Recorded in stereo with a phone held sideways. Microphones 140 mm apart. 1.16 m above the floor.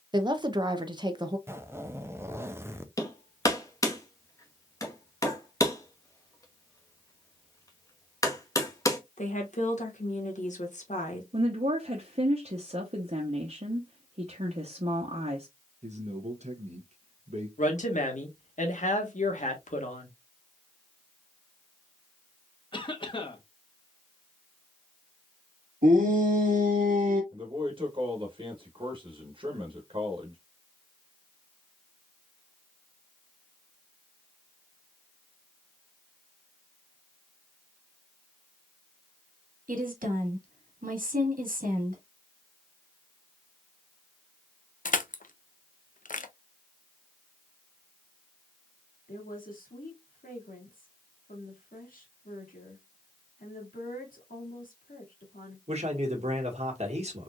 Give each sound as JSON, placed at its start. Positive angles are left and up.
{"t": 0.1, "sound": "a woman speaking", "side_deg": -30, "distance_m": 0.7}
{"t": 1.5, "sound": "a zipper", "side_deg": -20, "distance_m": 0.5}
{"t": 3.0, "sound": "hammering", "side_deg": 25, "distance_m": 1.0}
{"t": 9.2, "sound": "a woman speaking", "side_deg": 60, "distance_m": 1.4}
{"t": 11.3, "sound": "a woman speaking", "side_deg": -50, "distance_m": 0.8}
{"t": 15.8, "sound": "a man speaking", "side_deg": -55, "distance_m": 0.9}
{"t": 17.6, "sound": "a woman speaking", "side_deg": 60, "distance_m": 1.3}
{"t": 22.7, "sound": "a cough", "side_deg": 35, "distance_m": 1.2}
{"t": 25.8, "sound": "a shout", "side_deg": -85, "distance_m": 1.5}
{"t": 27.3, "sound": "a man speaking", "side_deg": -40, "distance_m": 1.0}
{"t": 39.7, "sound": "a woman speaking", "side_deg": -90, "distance_m": 1.7}
{"t": 44.9, "sound": "crushing", "side_deg": 70, "distance_m": 0.5}
{"t": 49.1, "sound": "a woman speaking", "side_deg": 85, "distance_m": 2.0}
{"t": 55.7, "sound": "a man speaking", "side_deg": -50, "distance_m": 1.6}